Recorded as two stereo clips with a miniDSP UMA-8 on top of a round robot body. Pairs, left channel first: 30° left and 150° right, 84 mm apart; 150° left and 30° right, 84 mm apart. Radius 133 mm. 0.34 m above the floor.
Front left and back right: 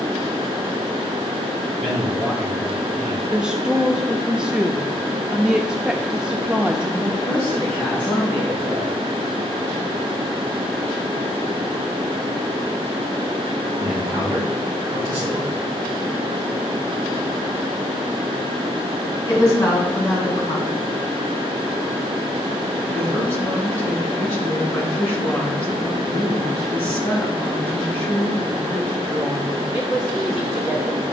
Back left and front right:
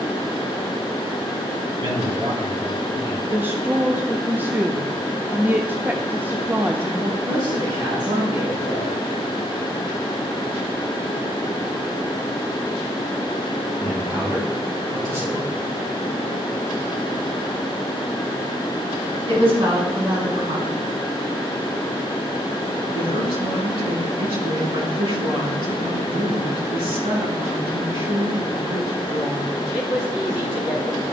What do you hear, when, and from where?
1.8 s a man speaking: 65° right, 3 m; by 3.2 s 85° right, 3 m
3.3 s a woman speaking: 80° right, 1.0 m
7.3 s a man speaking: 40° right, 4.5 m
13.8 s a man speaking: 80° right, 4 m
19.3 s a woman speaking: 20° right, 4 m
22.9 s a woman speaking: 40° right, 4.5 m
29.7 s a man speaking: 70° right, 3.5 m